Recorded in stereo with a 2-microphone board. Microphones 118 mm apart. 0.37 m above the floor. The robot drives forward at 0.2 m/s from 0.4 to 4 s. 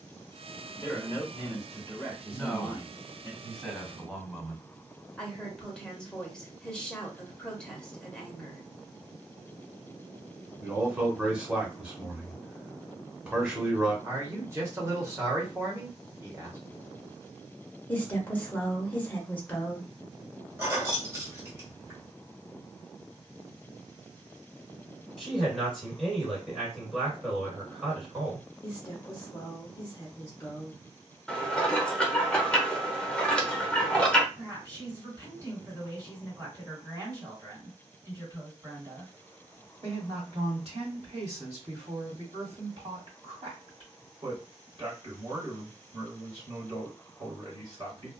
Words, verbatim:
There are no pins to direct his no. mind. He said after a long moment. I heard Potan's voice, his shout of protest and anger. We all felt very slack this morning. Partially rot. Are you just a little sorry for me? He asked. His step was slow, his head was bowed. She had not seen any like the acting blackfellow at her cottage home. His step was slow, his head was bowed. Perhaps she's repenting for the way she's neglected her grandchildren, interposed Brenda. They had not gone ten paces before the earthen pot cracked. But Doctor Mortimer was no doubt already stopping.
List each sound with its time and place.
0.8 s a man speaking: 20° left (ahead or behind), 1.4 m
2.3 s a man speaking: 10° right (ahead or behind), 1.5 m
5.2 s a woman speaking: 5° left (ahead or behind), 0.9 m
10.6 s a man speaking: 10° right (ahead or behind), 1.1 m
14.0 s a man speaking: 25° right (ahead or behind), 1.0 m
17.9 s a woman speaking: 15° left (ahead or behind), 0.9 m
20.6 s keys jangling: 20° right (ahead or behind), 0.9 m
25.2 s a man speaking: centre (ahead or behind), 2 m
28.6 s a woman speaking: 25° left (ahead or behind), 1.0 m
31.3 s dishes clattering: 10° left (ahead or behind), 0.5 m
34.4 s a woman speaking: 35° right (ahead or behind), 1.9 m
39.8 s a woman speaking: 55° right (ahead or behind), 1.6 m
44.2 s a man speaking: 40° right (ahead or behind), 1.7 m